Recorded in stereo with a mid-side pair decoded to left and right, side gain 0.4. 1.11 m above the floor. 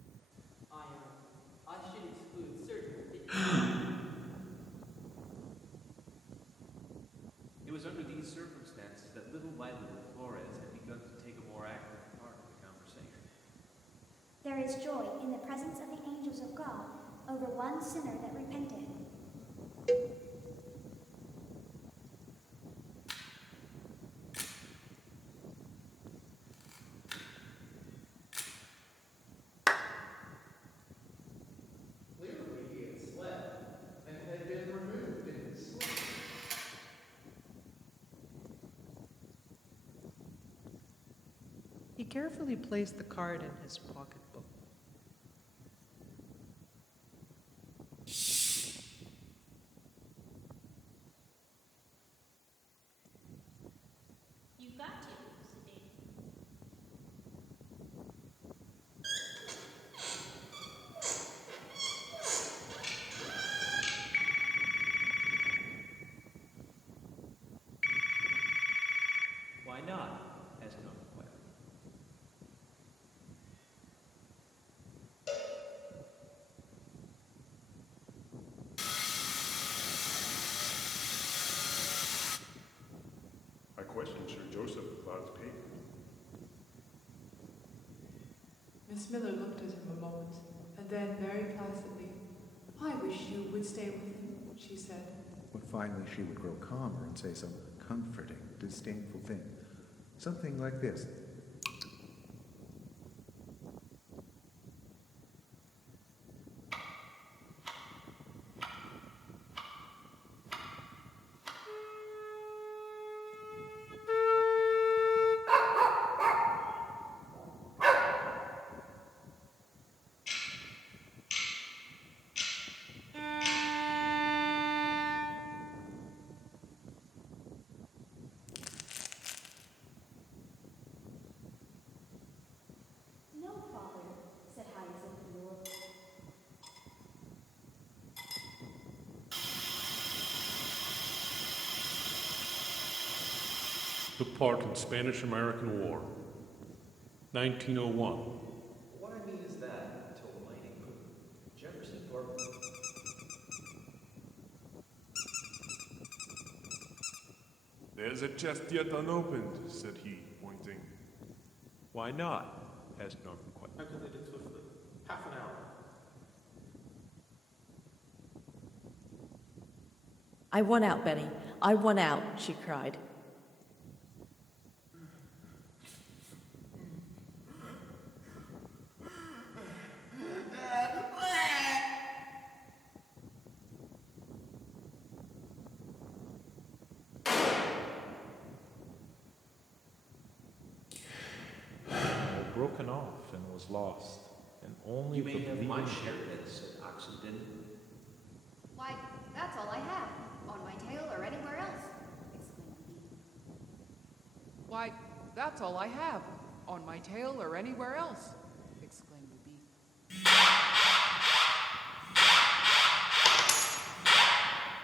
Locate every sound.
0.7 s a man speaking: 30° left, 3.5 m; by 3.2 s 50° left, 4.5 m
3.3 s a gasp: 10° left, 3.5 m
7.7 s a man speaking: 20° right, 2 m
14.4 s a woman speaking: 20° right, 2.5 m
19.9 s a cowbell: 5° right, 0.6 m
23.1 s a camera shutter: 20° left, 2 m
29.7 s a clap: straight ahead, 0.7 m
32.2 s a woman speaking: 25° left, 4.5 m
35.8 s a camera shutter: 50° right, 4.5 m
42.0 s a woman speaking: 20° left, 0.8 m
48.1 s a hiss: 10° right, 2 m
54.6 s a woman speaking: 65° right, 3 m
59.0 s a squeak: 45° right, 2.5 m
62.8 s ticking: 20° left, 4 m
64.1 s a phone ringing: 25° left, 1.0 m
69.7 s a man speaking: 35° right, 1.7 m
75.3 s a cowbell: 60° left, 3.5 m
78.8 s sawing: 55° left, 0.5 m
83.8 s a man speaking: 60° left, 1.7 m
88.9 s a woman speaking: 40° left, 2.5 m
95.5 s a man speaking: 50° left, 1.1 m
101.6 s dripping: 15° left, 0.6 m
106.7 s ticking: 20° right, 2.5 m
111.7 s a flute: straight ahead, 1.8 m
114.1 s a flute: 45° left, 0.8 m
115.5 s a dog barking: 40° right, 2 m
120.3 s ticking: 50° left, 5 m
123.1 s a violin: 40° right, 1.4 m
128.5 s crumpling: 65° left, 0.7 m
133.3 s a woman speaking: 25° right, 2.5 m
135.7 s cutlery clinking: 20° left, 2.0 m
139.3 s a hiss: 30° right, 1.7 m
144.2 s a man speaking: 45° right, 0.9 m
148.9 s a man speaking: 45° right, 5 m
152.4 s a squeak: 70° left, 0.5 m
158.0 s a man speaking: 65° right, 1.0 m
161.9 s a man speaking: 35° left, 0.7 m
163.8 s a man speaking: 30° left, 3.5 m
170.5 s a woman speaking: 15° left, 0.8 m
174.9 s crying: 10° right, 2 m
187.2 s a gunshot: 40° left, 1.7 m
190.9 s breathing: 50° left, 4 m
192.2 s a man speaking: 65° right, 0.5 m
195.1 s a man speaking: 60° right, 2.5 m
198.8 s a woman speaking: 10° right, 3 m
204.7 s a woman speaking: 45° right, 0.8 m
210.1 s an alarm: 25° left, 3.5 m
213.2 s a dropped coin: 50° left, 2 m